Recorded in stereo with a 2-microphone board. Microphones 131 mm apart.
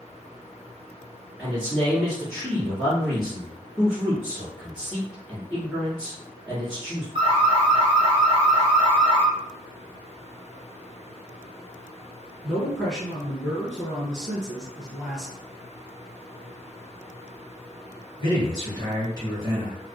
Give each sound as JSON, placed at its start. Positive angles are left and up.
{"t": 1.4, "sound": "a man speaking", "side_deg": -5, "distance_m": 1.1}
{"t": 7.2, "sound": "an alarm", "side_deg": -40, "distance_m": 1.0}
{"t": 12.4, "sound": "a man speaking", "side_deg": 0, "distance_m": 1.6}
{"t": 18.2, "sound": "a man speaking", "side_deg": 30, "distance_m": 1.4}